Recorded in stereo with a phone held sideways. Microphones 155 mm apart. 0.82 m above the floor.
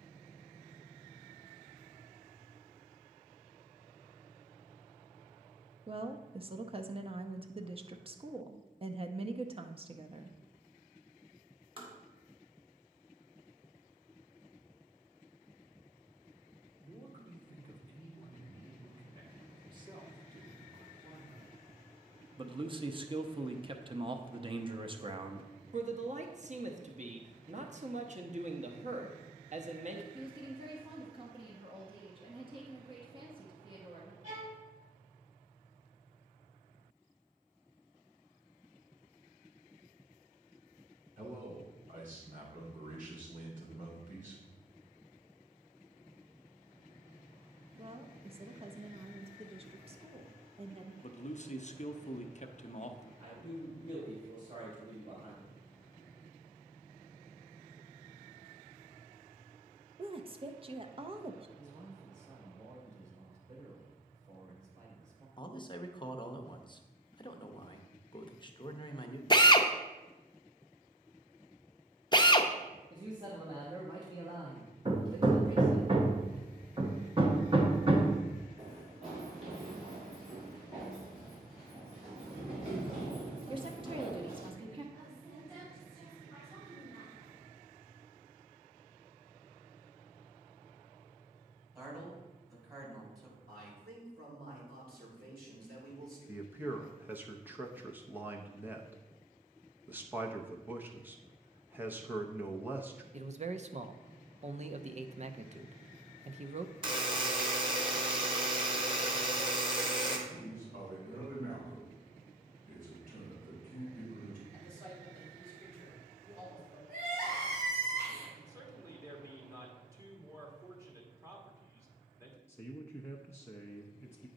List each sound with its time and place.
5.9 s a woman speaking: 40° right (ahead or behind), 0.6 m
11.8 s tapping: 35° right (ahead or behind), 1.9 m
16.8 s a man speaking: 30° right (ahead or behind), 1.8 m
22.4 s a man speaking: 35° right (ahead or behind), 0.7 m
25.7 s a man speaking: 50° right (ahead or behind), 0.8 m
30.1 s a woman speaking: 35° right (ahead or behind), 1.1 m
34.2 s a violin: 50° right (ahead or behind), 2.5 m
41.2 s a man speaking: 60° right (ahead or behind), 3 m
47.8 s a woman speaking: 40° right (ahead or behind), 0.8 m
51.0 s a man speaking: 50° left (ahead or behind), 0.6 m
53.2 s a man speaking: 55° right (ahead or behind), 3 m
60.0 s a woman speaking: 35° right (ahead or behind), 0.6 m
61.6 s a man speaking: 55° right (ahead or behind), 3 m
65.4 s a man speaking: 30° left (ahead or behind), 0.7 m
69.3 s a drill: 30° left (ahead or behind), 0.6 m
72.9 s a man speaking: 25° right (ahead or behind), 1.1 m
74.8 s hammering: 35° right (ahead or behind), 1.0 m
78.6 s running footsteps: 50° right (ahead or behind), 3.5 m; by 84.5 s 40° right (ahead or behind), 7 m
83.5 s a woman speaking: 35° right (ahead or behind), 1.3 m
84.9 s a woman speaking: 45° right (ahead or behind), 3.5 m
91.8 s a man speaking: 25° right (ahead or behind), 2.5 m
93.5 s a man speaking: 75° right (ahead or behind), 3 m
96.3 s a man speaking: 10° right (ahead or behind), 0.7 m
103.1 s a man speaking: 45° right (ahead or behind), 0.5 m
106.8 s a buzzer: 30° right (ahead or behind), 1.3 m
110.3 s a man speaking: 60° right (ahead or behind), 3 m
114.5 s a man speaking: 45° right (ahead or behind), 3 m
116.9 s crying: 60° right (ahead or behind), 3 m
118.4 s a man speaking: 20° right (ahead or behind), 1.5 m
122.5 s a man speaking: 15° left (ahead or behind), 0.6 m